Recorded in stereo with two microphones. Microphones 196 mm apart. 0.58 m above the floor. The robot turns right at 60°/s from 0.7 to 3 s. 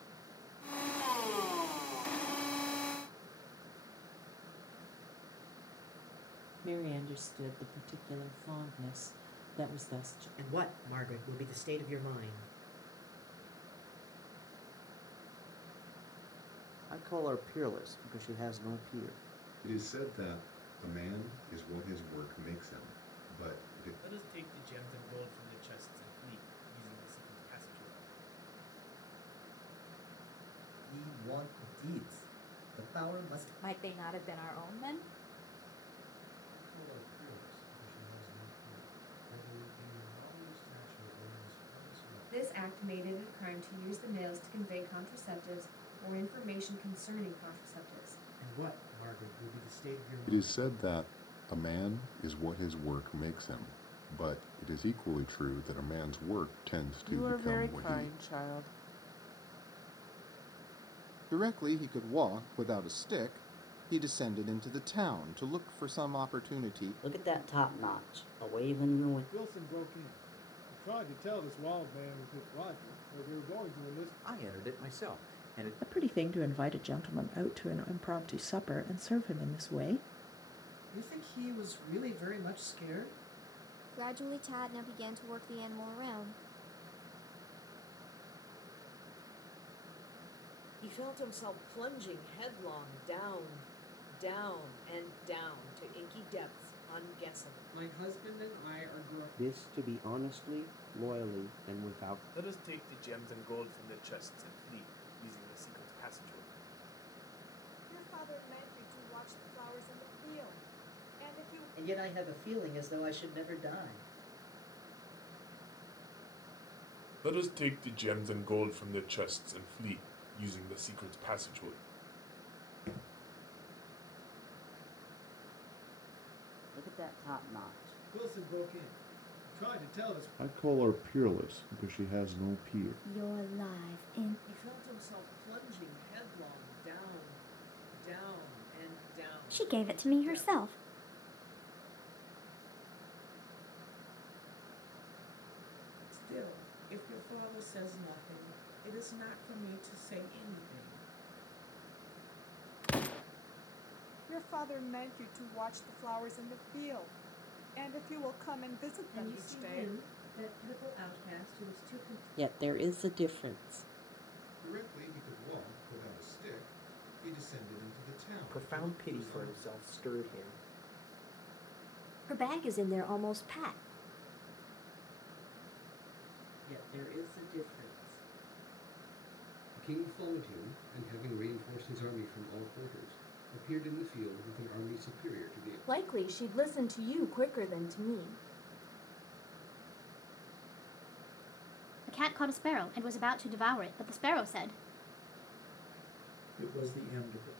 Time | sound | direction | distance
6.6 | a woman speaking | 30° right (ahead or behind) | 1.4 m
10.4 | a man speaking | 60° right (ahead or behind) | 2.5 m
16.9 | a man speaking | 20° right (ahead or behind) | 1.0 m
19.6 | a man speaking | 85° right | 5.5 m
24.0 | a man speaking | 65° right (ahead or behind) | 3 m
30.9 | a man speaking | 70° right (ahead or behind) | 3.5 m
33.6 | a woman speaking | 15° left (ahead or behind) | 1.8 m
36.5 | a man speaking | 75° right (ahead or behind) | 4.5 m
42.3 | a woman speaking | 55° right (ahead or behind) | 4 m
48.4 | a man speaking | 75° right (ahead or behind) | 4.5 m
50.3 | a man speaking | 25° left (ahead or behind) | 0.7 m
57.1 | a woman speaking | 20° left (ahead or behind) | 0.8 m
61.3 | a man speaking | 20° right (ahead or behind) | 0.6 m
67.0 | a man speaking | 30° left (ahead or behind) | 1.7 m
69.3 | a man speaking | 40° left (ahead or behind) | 0.9 m
74.2 | a man speaking | 15° right (ahead or behind) | 1.3 m
75.8 | a woman speaking | centre (ahead or behind) | 0.8 m
80.9 | a man speaking | 75° right (ahead or behind) | 4.5 m
84.0 | a woman speaking | 25° right (ahead or behind) | 0.9 m
90.8 | a woman speaking | 30° left (ahead or behind) | 1.9 m
97.7 | a woman speaking | 75° right (ahead or behind) | 4 m
99.4 | a man speaking | 30° right (ahead or behind) | 0.8 m
102.3 | a man speaking | 15° left (ahead or behind) | 1.6 m
107.9 | a woman speaking | 15° left (ahead or behind) | 1.8 m
111.8 | a man speaking | 55° right (ahead or behind) | 3.5 m
117.2 | a man speaking | 25° right (ahead or behind) | 1.9 m
122.9 | a thud | 65° right (ahead or behind) | 3.5 m
126.8 | a man speaking | 20° right (ahead or behind) | 1.2 m
128.1 | a man speaking | 70° right (ahead or behind) | 5.5 m
130.4 | a man speaking | 45° right (ahead or behind) | 0.8 m
133.1 | a woman speaking | 10° left (ahead or behind) | 0.9 m
134.5 | a woman speaking | 60° right (ahead or behind) | 3.5 m
139.5 | a woman speaking | 10° right (ahead or behind) | 1.2 m
146.1 | a woman speaking | 65° right (ahead or behind) | 4.5 m
152.8 | an explosion | 5° left (ahead or behind) | 0.8 m
154.3 | a woman speaking | 15° left (ahead or behind) | 1.3 m
159.1 | a woman speaking | 60° right (ahead or behind) | 4 m
162.4 | a woman speaking | 30° right (ahead or behind) | 0.8 m
164.6 | a man speaking | 70° right (ahead or behind) | 4 m
168.5 | a man speaking | 10° left (ahead or behind) | 1.8 m
172.3 | a woman speaking | centre (ahead or behind) | 1.9 m
176.7 | a woman speaking | 60° right (ahead or behind) | 5.5 m
179.8 | a man speaking | 55° right (ahead or behind) | 6 m
185.9 | a woman speaking | 15° left (ahead or behind) | 1.7 m
192.1 | a woman speaking | 5° left (ahead or behind) | 1.6 m
196.6 | a man speaking | 75° right (ahead or behind) | 5.5 m